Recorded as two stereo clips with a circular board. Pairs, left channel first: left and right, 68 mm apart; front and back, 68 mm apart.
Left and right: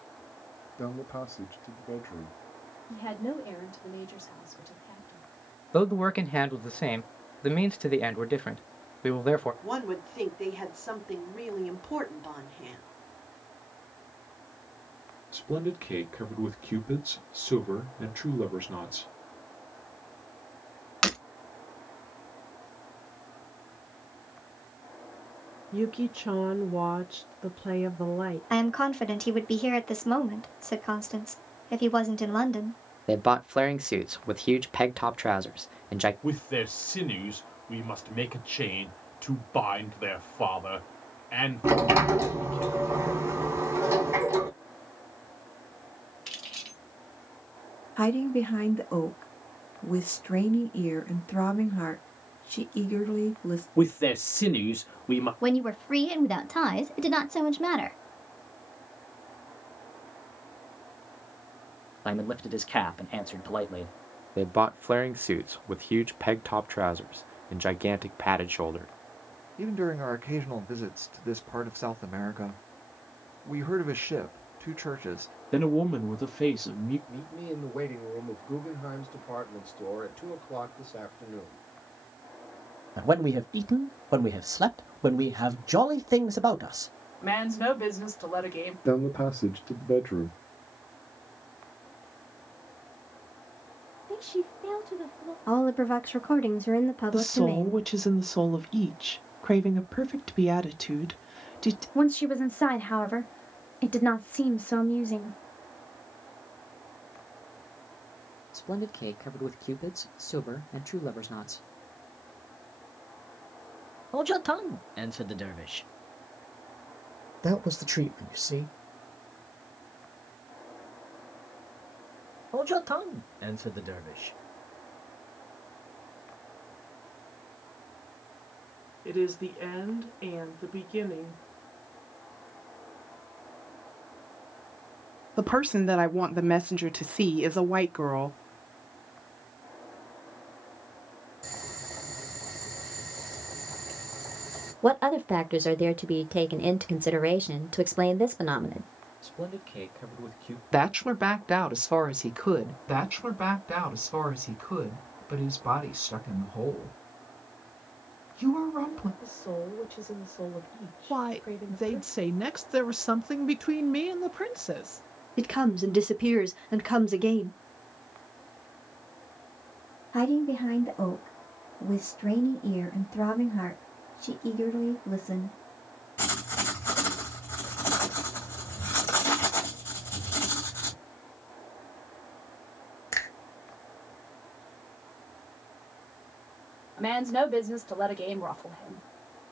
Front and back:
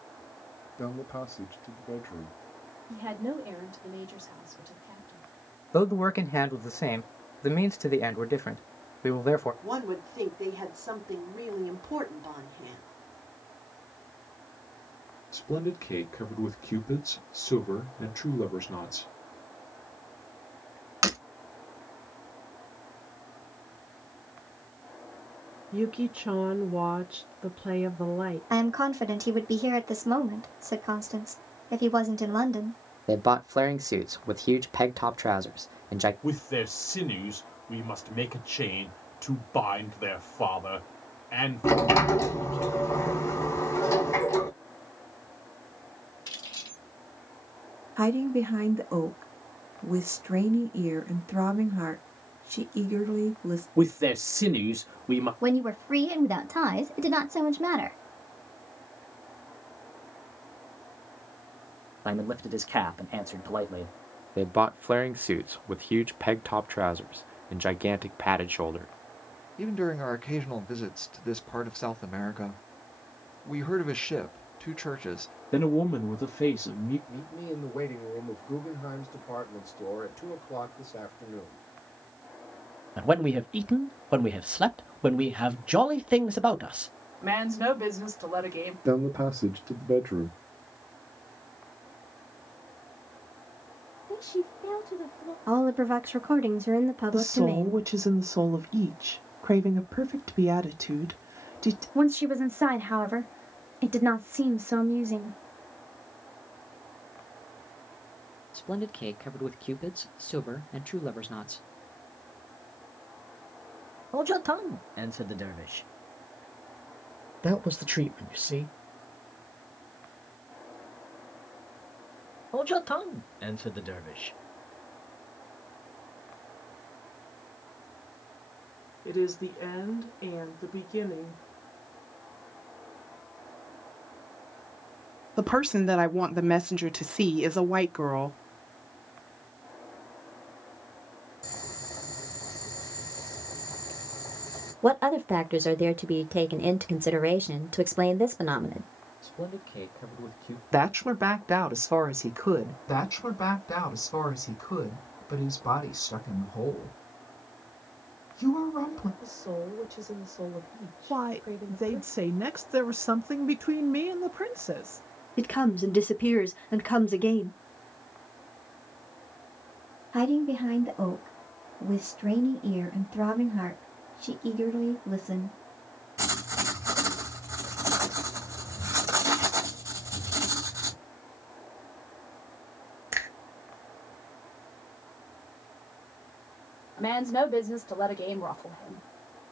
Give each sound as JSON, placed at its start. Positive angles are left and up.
{"t": 0.8, "sound": "a man speaking", "azimuth_deg": 45, "distance_m": 1.1}
{"t": 2.9, "sound": "a woman speaking", "azimuth_deg": 140, "distance_m": 1.5}
{"t": 5.7, "sound": "a man speaking", "azimuth_deg": 20, "distance_m": 0.6}
{"t": 9.6, "sound": "a woman speaking", "azimuth_deg": 175, "distance_m": 2.0}
{"t": 15.3, "sound": "a man speaking", "azimuth_deg": -30, "distance_m": 3.0}
{"t": 21.0, "sound": "breaking glass", "azimuth_deg": 165, "distance_m": 0.9}
{"t": 25.7, "sound": "a woman speaking", "azimuth_deg": -130, "distance_m": 1.0}
{"t": 28.5, "sound": "a woman speaking", "azimuth_deg": 170, "distance_m": 1.2}
{"t": 33.1, "sound": "a man speaking", "azimuth_deg": -165, "distance_m": 0.7}
{"t": 36.2, "sound": "a man speaking", "azimuth_deg": 25, "distance_m": 1.4}
{"t": 41.6, "sound": "a sliding door", "azimuth_deg": -40, "distance_m": 1.5}
{"t": 46.3, "sound": "keys jangling", "azimuth_deg": 0, "distance_m": 2.5}
{"t": 48.0, "sound": "a woman speaking", "azimuth_deg": 145, "distance_m": 1.0}
{"t": 53.8, "sound": "a man speaking", "azimuth_deg": 140, "distance_m": 1.0}
{"t": 55.4, "sound": "a woman speaking", "azimuth_deg": 165, "distance_m": 0.8}
{"t": 62.0, "sound": "a man speaking", "azimuth_deg": 155, "distance_m": 0.8}
{"t": 64.4, "sound": "a man speaking", "azimuth_deg": -130, "distance_m": 0.6}
{"t": 69.6, "sound": "a man speaking", "azimuth_deg": -65, "distance_m": 0.7}
{"t": 75.5, "sound": "a man speaking", "azimuth_deg": 5, "distance_m": 0.8}
{"t": 77.1, "sound": "a man speaking", "azimuth_deg": 20, "distance_m": 1.5}
{"t": 83.0, "sound": "a man speaking", "azimuth_deg": -110, "distance_m": 0.7}
{"t": 87.2, "sound": "a woman speaking", "azimuth_deg": 140, "distance_m": 1.7}
{"t": 88.8, "sound": "a man speaking", "azimuth_deg": 140, "distance_m": 1.2}
{"t": 94.1, "sound": "a woman speaking", "azimuth_deg": -10, "distance_m": 2.0}
{"t": 95.5, "sound": "a woman speaking", "azimuth_deg": 140, "distance_m": 0.8}
{"t": 97.1, "sound": "a woman speaking", "azimuth_deg": 175, "distance_m": 0.9}
{"t": 102.0, "sound": "a woman speaking", "azimuth_deg": 145, "distance_m": 1.0}
{"t": 108.5, "sound": "a man speaking", "azimuth_deg": 65, "distance_m": 0.8}
{"t": 114.1, "sound": "a man speaking", "azimuth_deg": -175, "distance_m": 0.6}
{"t": 117.4, "sound": "a man speaking", "azimuth_deg": -120, "distance_m": 0.6}
{"t": 122.5, "sound": "a man speaking", "azimuth_deg": -65, "distance_m": 0.8}
{"t": 129.1, "sound": "a woman speaking", "azimuth_deg": -25, "distance_m": 3.0}
{"t": 135.4, "sound": "a woman speaking", "azimuth_deg": -120, "distance_m": 0.6}
{"t": 141.4, "sound": "boiling", "azimuth_deg": 5, "distance_m": 2.0}
{"t": 144.8, "sound": "a woman speaking", "azimuth_deg": -140, "distance_m": 0.8}
{"t": 149.2, "sound": "a man speaking", "azimuth_deg": -10, "distance_m": 2.5}
{"t": 150.7, "sound": "a woman speaking", "azimuth_deg": -155, "distance_m": 0.8}
{"t": 152.9, "sound": "a woman speaking", "azimuth_deg": -20, "distance_m": 3.5}
{"t": 159.2, "sound": "a woman speaking", "azimuth_deg": 155, "distance_m": 2.0}
{"t": 161.1, "sound": "a woman speaking", "azimuth_deg": -165, "distance_m": 0.5}
{"t": 165.4, "sound": "a woman speaking", "azimuth_deg": -30, "distance_m": 1.0}
{"t": 170.1, "sound": "a woman speaking", "azimuth_deg": 125, "distance_m": 1.6}
{"t": 176.2, "sound": "writing", "azimuth_deg": 140, "distance_m": 1.9}
{"t": 183.1, "sound": "a finger snap", "azimuth_deg": 135, "distance_m": 0.7}
{"t": 187.0, "sound": "a woman speaking", "azimuth_deg": -10, "distance_m": 2.5}